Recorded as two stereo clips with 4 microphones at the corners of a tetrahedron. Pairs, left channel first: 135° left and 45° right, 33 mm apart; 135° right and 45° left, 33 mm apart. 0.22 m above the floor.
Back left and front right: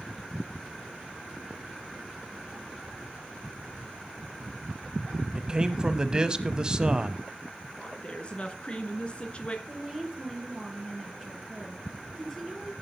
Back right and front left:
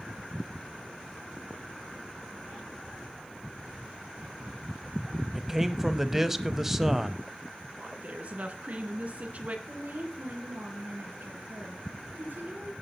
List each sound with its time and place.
5.3 s a man speaking: 35° right, 1.0 m
7.8 s a woman speaking: 80° left, 2.5 m
9.7 s a woman speaking: 50° left, 5 m